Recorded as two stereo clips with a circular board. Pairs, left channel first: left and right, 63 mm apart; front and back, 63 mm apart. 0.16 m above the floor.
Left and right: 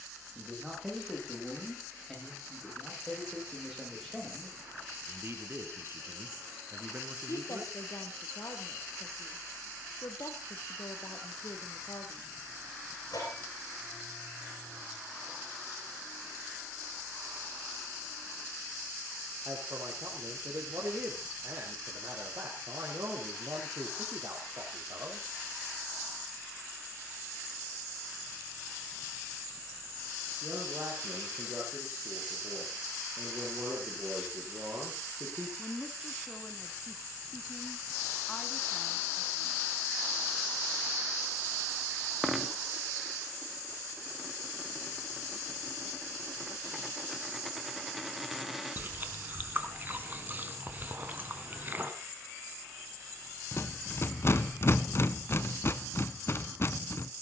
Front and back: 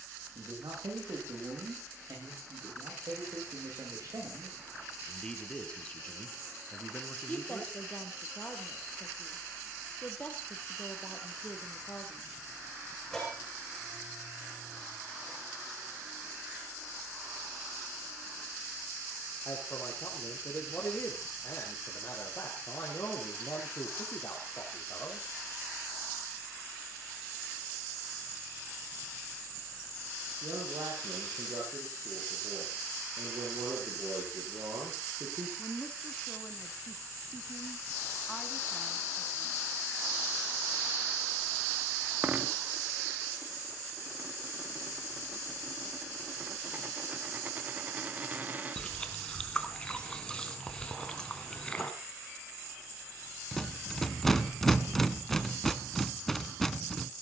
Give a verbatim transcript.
He did not hesitate to win, and he did not hesitate to misunderstand. Indeed it is, Mister Jimmy. Have you been looking into it? You thought against the gardener, said he. You're desperate to go about improving the garden. As for my countenance, it is what it is, and, for the matter of that, I'm known as none too pretty thou saucy fellow. Young Blackman conducted a school for boys, and when one of the boys was wrong, the teacher... When Mister Sherwin had ceased speaking, Ida found Effie.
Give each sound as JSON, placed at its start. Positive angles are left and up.
{"t": 0.3, "sound": "a man speaking", "azimuth_deg": 180, "distance_m": 8.5}
{"t": 5.1, "sound": "a man speaking", "azimuth_deg": -65, "distance_m": 2.0}
{"t": 7.3, "sound": "a woman speaking", "azimuth_deg": 65, "distance_m": 3.5}
{"t": 13.1, "sound": "a bell", "azimuth_deg": 85, "distance_m": 9.0}
{"t": 19.4, "sound": "a man speaking", "azimuth_deg": -55, "distance_m": 4.0}
{"t": 30.4, "sound": "a man speaking", "azimuth_deg": -145, "distance_m": 7.0}
{"t": 35.6, "sound": "a woman speaking", "azimuth_deg": 45, "distance_m": 1.2}
{"t": 42.2, "sound": "a dropped coin", "azimuth_deg": -170, "distance_m": 0.7}
{"t": 48.8, "sound": "chewing", "azimuth_deg": -60, "distance_m": 1.8}
{"t": 53.5, "sound": "a rattle", "azimuth_deg": 85, "distance_m": 0.7}